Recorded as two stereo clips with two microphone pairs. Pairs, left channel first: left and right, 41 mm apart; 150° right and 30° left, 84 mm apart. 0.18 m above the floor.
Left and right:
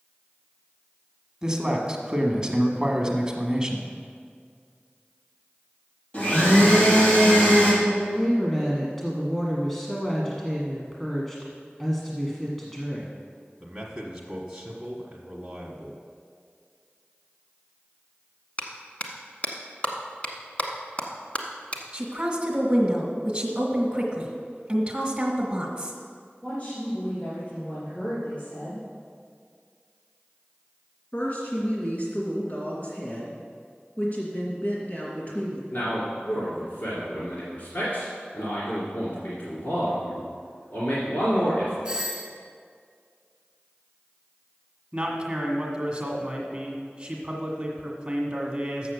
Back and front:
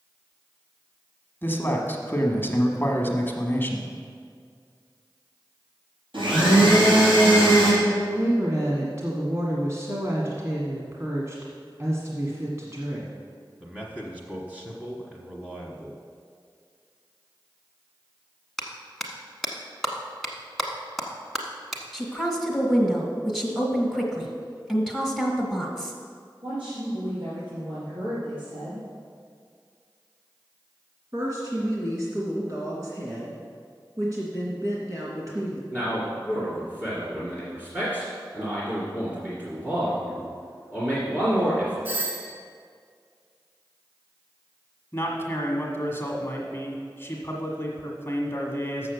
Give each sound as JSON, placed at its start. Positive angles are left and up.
{"t": 1.4, "sound": "a man speaking", "azimuth_deg": -140, "distance_m": 1.0}
{"t": 6.1, "sound": "a blender", "azimuth_deg": 30, "distance_m": 4.0}
{"t": 7.8, "sound": "a woman speaking", "azimuth_deg": 10, "distance_m": 1.3}
{"t": 13.6, "sound": "a man speaking", "azimuth_deg": -20, "distance_m": 1.1}
{"t": 18.6, "sound": "a clap", "azimuth_deg": 125, "distance_m": 1.1}
{"t": 21.9, "sound": "a woman speaking", "azimuth_deg": -50, "distance_m": 1.5}
{"t": 26.4, "sound": "a woman speaking", "azimuth_deg": 35, "distance_m": 4.0}
{"t": 31.1, "sound": "a woman speaking", "azimuth_deg": 60, "distance_m": 2.5}
{"t": 35.7, "sound": "a man speaking", "azimuth_deg": 95, "distance_m": 2.0}
{"t": 41.9, "sound": "a doorbell", "azimuth_deg": -25, "distance_m": 2.0}
{"t": 44.9, "sound": "a man speaking", "azimuth_deg": -125, "distance_m": 1.6}